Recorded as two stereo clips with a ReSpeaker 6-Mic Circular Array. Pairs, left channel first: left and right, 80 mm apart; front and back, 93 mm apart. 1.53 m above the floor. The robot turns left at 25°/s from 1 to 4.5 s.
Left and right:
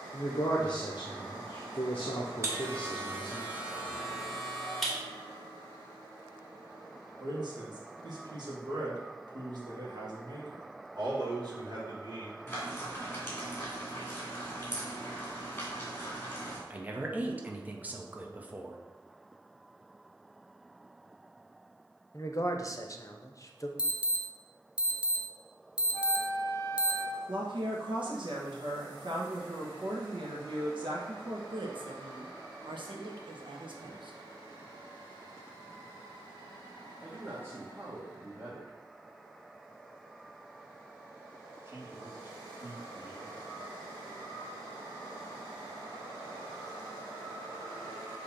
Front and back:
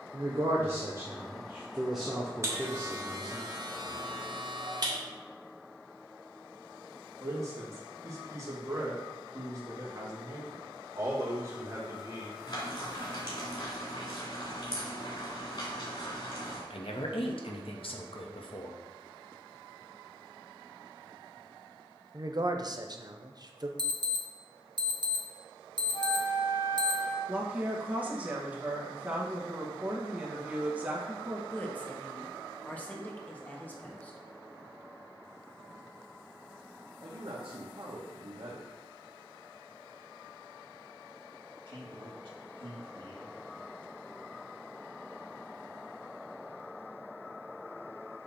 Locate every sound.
0.1 s a man speaking: 120° left, 0.9 m; by 3.4 s 55° left, 0.9 m
2.4 s a buzzer: 130° right, 1.1 m; by 5.0 s 175° left, 1.1 m
7.2 s a man speaking: 125° right, 1.6 m
10.9 s a man speaking: 125° right, 2.0 m
12.5 s frying: 25° left, 2.5 m
16.7 s a woman speaking: 20° right, 0.9 m
22.1 s a man speaking: 135° left, 0.7 m
23.8 s an alarm: 165° right, 0.7 m
25.9 s a flute: 10° left, 3.5 m
27.3 s a woman speaking: 105° right, 1.3 m
31.5 s a woman speaking: 75° right, 1.3 m
37.0 s a man speaking: 155° right, 1.2 m
41.7 s a man speaking: 150° right, 1.5 m